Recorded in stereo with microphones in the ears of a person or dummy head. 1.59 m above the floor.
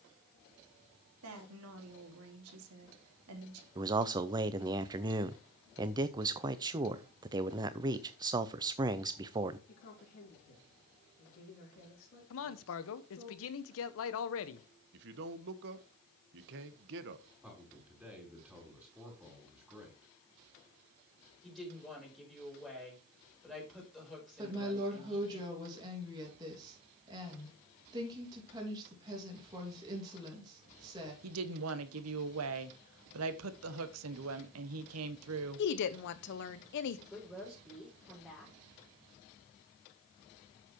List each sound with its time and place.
1.2 s a woman speaking: 80° right, 3 m
3.8 s a man speaking: 25° right (ahead or behind), 0.7 m
9.7 s a woman speaking: 55° left (ahead or behind), 3.5 m
12.3 s a man speaking: 80° left, 1.1 m
14.9 s a man speaking: 60° right (ahead or behind), 1.1 m
17.4 s a man speaking: 5° right (ahead or behind), 3.5 m
21.4 s a woman speaking: centre (ahead or behind), 5.5 m
24.4 s a woman speaking: 20° right (ahead or behind), 3 m
31.2 s a woman speaking: 80° right, 1.1 m
35.6 s a woman speaking: 65° left (ahead or behind), 1.0 m
37.1 s a woman speaking: 5° left (ahead or behind), 5 m